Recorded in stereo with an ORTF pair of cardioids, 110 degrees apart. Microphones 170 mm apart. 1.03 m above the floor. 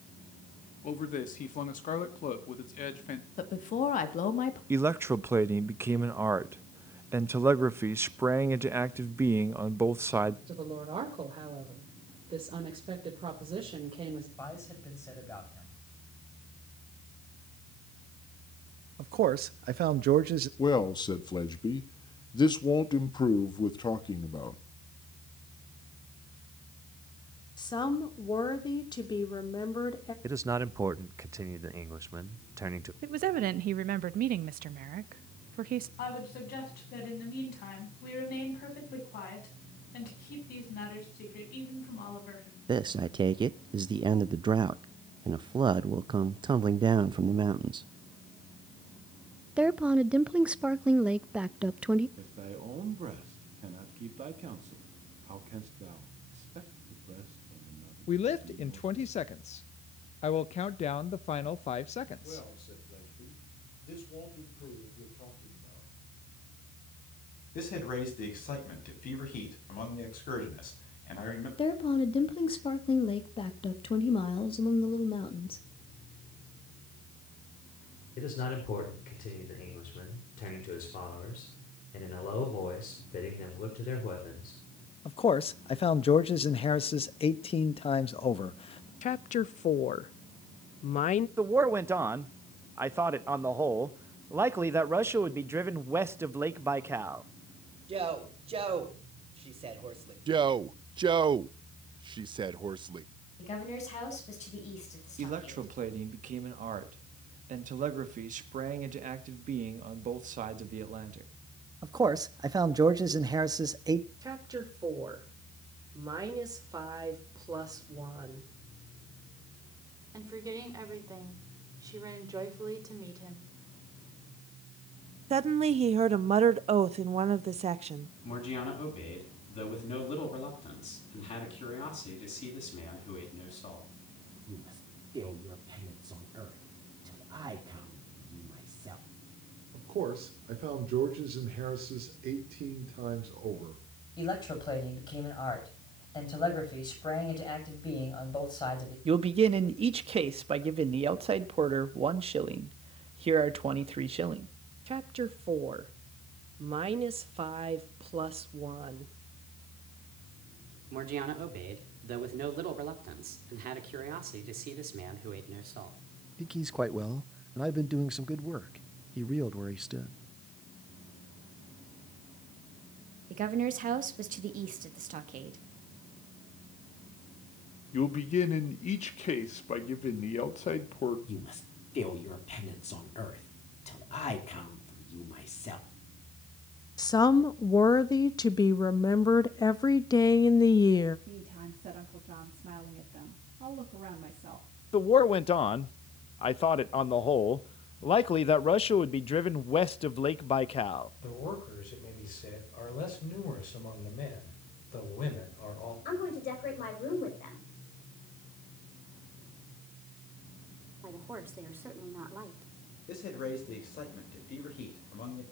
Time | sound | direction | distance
0.8 | a man speaking | 50° left | 2.0 m
3.4 | a woman speaking | 50° left | 2.0 m
4.7 | a man speaking | 15° right | 0.7 m
10.5 | a woman speaking | 35° right | 3.5 m
14.4 | a man speaking | 15° left | 6 m
19.0 | a man speaking | 65° right | 1.0 m
20.6 | a man speaking | 25° left | 1.4 m
27.6 | a woman speaking | 25° left | 2.5 m
30.2 | a man speaking | 20° right | 0.7 m
33.0 | a woman speaking | 60° right | 0.9 m
36.0 | a woman speaking | 65° left | 7.5 m
42.7 | a man speaking | 30° right | 0.6 m
49.6 | a woman speaking | 10° right | 0.5 m
52.2 | a man speaking | 45° right | 2.5 m
58.1 | a woman speaking | 40° left | 0.6 m
62.2 | a man speaking | 60° left | 5.5 m
67.5 | a man speaking | 55° left | 5.5 m
71.6 | a woman speaking | 35° left | 1.8 m
78.2 | a man speaking | 55° left | 4 m
85.0 | a man speaking | 35° left | 0.9 m
89.0 | a woman speaking | 50° left | 0.6 m
91.4 | a man speaking | 15° right | 1.0 m
97.9 | a man speaking | 35° right | 4 m
100.3 | a man speaking | 30° right | 0.5 m
103.4 | a woman speaking | 40° left | 8 m
105.2 | a man speaking | 50° right | 1.8 m
111.8 | a man speaking | 25° right | 1.2 m
114.2 | a woman speaking | 20° right | 3.5 m
120.1 | a woman speaking | 20° right | 4 m
125.3 | a woman speaking | 40° right | 1.0 m
128.2 | a man speaking | 40° left | 9 m
134.5 | a woman speaking | 25° right | 3 m
139.7 | a man speaking | 65° right | 2.5 m
144.2 | a man speaking | 30° left | 7.5 m
149.1 | a man speaking | 35° right | 1.3 m
154.9 | a woman speaking | 35° right | 1.3 m
160.9 | a man speaking | 65° right | 3.5 m
166.4 | a man speaking | 5° right | 0.6 m
173.3 | a woman speaking | 55° right | 1.8 m
177.9 | a man speaking | 45° left | 1.9 m
181.3 | a woman speaking | 40° left | 3 m
187.0 | a woman speaking | 25° left | 1.0 m
191.3 | a woman speaking | 60° right | 2.5 m
194.9 | a man speaking | 35° left | 0.6 m
201.2 | a man speaking | 55° left | 6 m
206.1 | a woman speaking | 60° left | 6 m
211.0 | a woman speaking | 15° right | 4 m
213.1 | a man speaking | 60° left | 3.5 m